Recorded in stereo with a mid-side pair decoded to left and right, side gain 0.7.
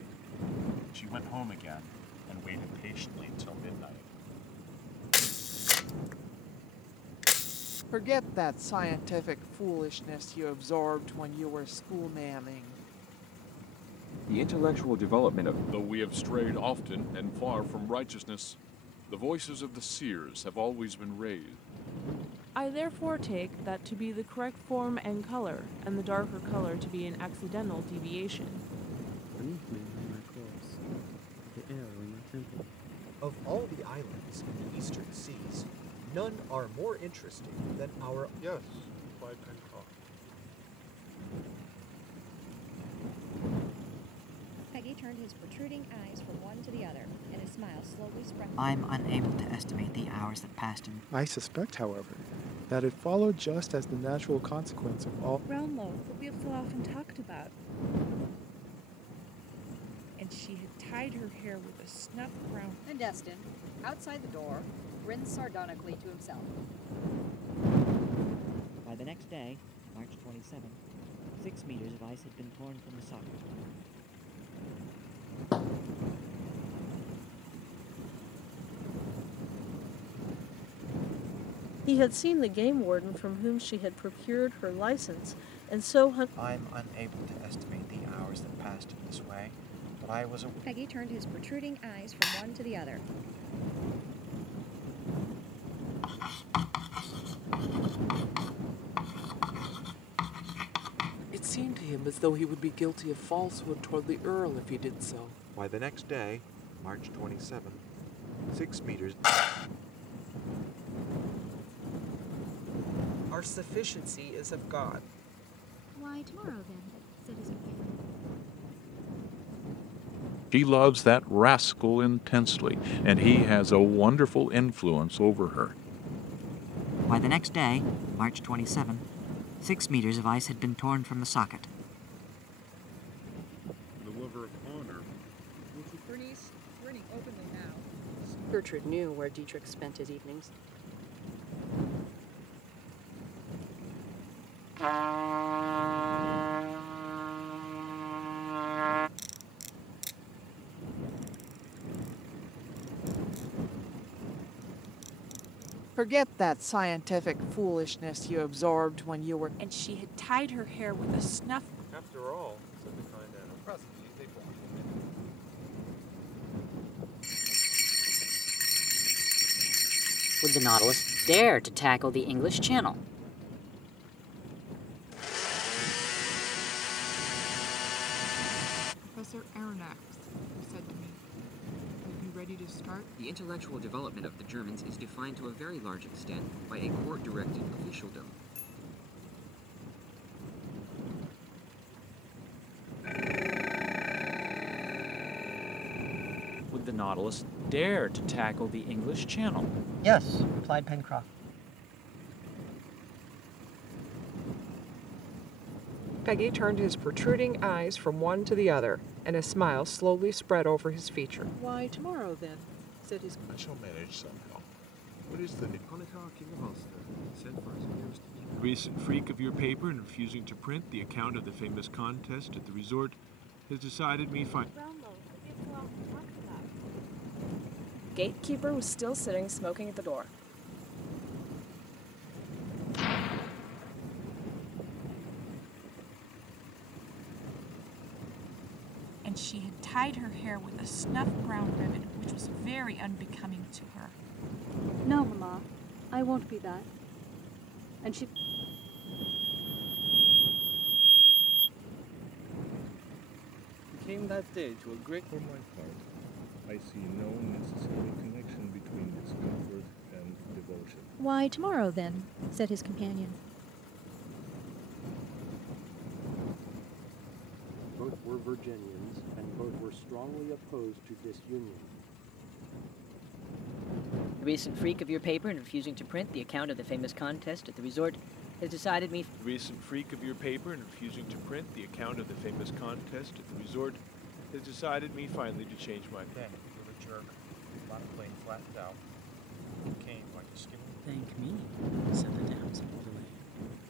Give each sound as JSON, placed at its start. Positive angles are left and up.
{"t": 0.9, "sound": "a man speaking", "azimuth_deg": 35}
{"t": 5.1, "sound": "a camera shutter", "azimuth_deg": 35}
{"t": 7.9, "sound": "a woman speaking", "azimuth_deg": 65}
{"t": 14.3, "sound": "a man speaking", "azimuth_deg": 70}
{"t": 15.7, "sound": "a man speaking", "azimuth_deg": 45}
{"t": 22.6, "sound": "a woman speaking", "azimuth_deg": -5}
{"t": 29.4, "sound": "a man speaking", "azimuth_deg": 25}
{"t": 33.2, "sound": "a man speaking", "azimuth_deg": -45}
{"t": 38.4, "sound": "a man speaking", "azimuth_deg": 10}
{"t": 44.7, "sound": "a woman speaking", "azimuth_deg": -60}
{"t": 48.6, "sound": "a man speaking", "azimuth_deg": 15}
{"t": 51.1, "sound": "a man speaking", "azimuth_deg": -20}
{"t": 55.5, "sound": "a woman speaking", "azimuth_deg": -5}
{"t": 60.2, "sound": "a woman speaking", "azimuth_deg": -55}
{"t": 62.9, "sound": "a woman speaking", "azimuth_deg": 55}
{"t": 68.8, "sound": "a man speaking", "azimuth_deg": 0}
{"t": 75.5, "sound": "a thud", "azimuth_deg": 30}
{"t": 81.9, "sound": "a woman speaking", "azimuth_deg": 60}
{"t": 86.4, "sound": "a man speaking", "azimuth_deg": -50}
{"t": 90.6, "sound": "a woman speaking", "azimuth_deg": -30}
{"t": 92.2, "sound": "a clap", "azimuth_deg": 15}
{"t": 96.0, "sound": "writing", "azimuth_deg": 35}
{"t": 101.3, "sound": "a woman speaking", "azimuth_deg": 55}
{"t": 105.6, "sound": "a man speaking", "azimuth_deg": -45}
{"t": 109.2, "sound": "a clap", "azimuth_deg": 55}
{"t": 113.3, "sound": "a woman speaking", "azimuth_deg": -65}
{"t": 116.0, "sound": "a woman speaking", "azimuth_deg": 10}
{"t": 120.5, "sound": "a man speaking", "azimuth_deg": 55}
{"t": 127.1, "sound": "a man speaking", "azimuth_deg": 45}
{"t": 134.0, "sound": "a man speaking", "azimuth_deg": 5}
{"t": 136.1, "sound": "a woman speaking", "azimuth_deg": -65}
{"t": 138.5, "sound": "a woman speaking", "azimuth_deg": -55}
{"t": 144.8, "sound": "a trumpet", "azimuth_deg": -30}
{"t": 149.2, "sound": "cutlery clinking", "azimuth_deg": -5}
{"t": 156.0, "sound": "a woman speaking", "azimuth_deg": 0}
{"t": 159.6, "sound": "a woman speaking", "azimuth_deg": -50}
{"t": 161.9, "sound": "a man speaking", "azimuth_deg": -15}
{"t": 163.7, "sound": "a man speaking", "azimuth_deg": 60}
{"t": 167.2, "sound": "a bell", "azimuth_deg": 10}
{"t": 170.4, "sound": "a man speaking", "azimuth_deg": 30}
{"t": 175.1, "sound": "a blender", "azimuth_deg": 45}
{"t": 179.0, "sound": "a woman speaking", "azimuth_deg": 20}
{"t": 183.2, "sound": "a man speaking", "azimuth_deg": 5}
{"t": 188.6, "sound": "a bicycle bell", "azimuth_deg": 45}
{"t": 193.0, "sound": "dishes clattering", "azimuth_deg": 15}
{"t": 196.7, "sound": "a man speaking", "azimuth_deg": 10}
{"t": 200.0, "sound": "a man speaking", "azimuth_deg": -55}
{"t": 206.2, "sound": "a woman speaking", "azimuth_deg": -35}
{"t": 211.6, "sound": "a woman speaking", "azimuth_deg": -45}
{"t": 213.5, "sound": "a man speaking", "azimuth_deg": 55}
{"t": 215.9, "sound": "a man speaking", "azimuth_deg": 30}
{"t": 218.6, "sound": "a man speaking", "azimuth_deg": -65}
{"t": 224.8, "sound": "a woman speaking", "azimuth_deg": -35}
{"t": 228.2, "sound": "a woman speaking", "azimuth_deg": 0}
{"t": 232.9, "sound": "an explosion", "azimuth_deg": 55}
{"t": 239.2, "sound": "a woman speaking", "azimuth_deg": -30}
{"t": 245.1, "sound": "a woman speaking", "azimuth_deg": -30}
{"t": 248.4, "sound": "an explosion", "azimuth_deg": -30}
{"t": 253.9, "sound": "a man speaking", "azimuth_deg": -30}
{"t": 255.3, "sound": "a man speaking", "azimuth_deg": -55}
{"t": 261.2, "sound": "a woman speaking", "azimuth_deg": -30}
{"t": 268.0, "sound": "a man speaking", "azimuth_deg": -65}
{"t": 274.4, "sound": "a man speaking", "azimuth_deg": 40}
{"t": 279.4, "sound": "a man speaking", "azimuth_deg": 45}
{"t": 286.4, "sound": "a man speaking", "azimuth_deg": -60}
{"t": 291.1, "sound": "a woman speaking", "azimuth_deg": -60}